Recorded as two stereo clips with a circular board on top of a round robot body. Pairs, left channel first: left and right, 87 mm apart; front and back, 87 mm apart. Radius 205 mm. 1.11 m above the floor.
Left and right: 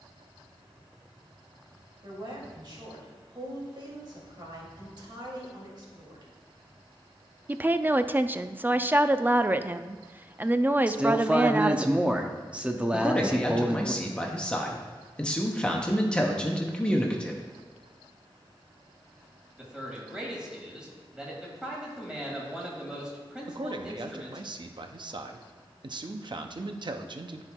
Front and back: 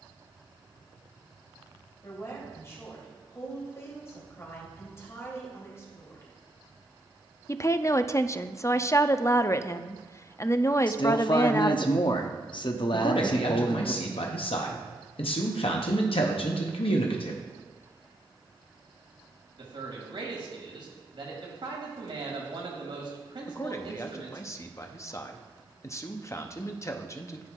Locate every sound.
2.0 s a woman speaking: 60° right, 2.5 m
7.5 s a woman speaking: 35° right, 0.5 m
10.9 s a man speaking: 15° right, 0.7 m
12.9 s a man speaking: 10° left, 0.7 m
19.6 s a man speaking: 170° right, 2 m
23.5 s a man speaking: 55° right, 0.6 m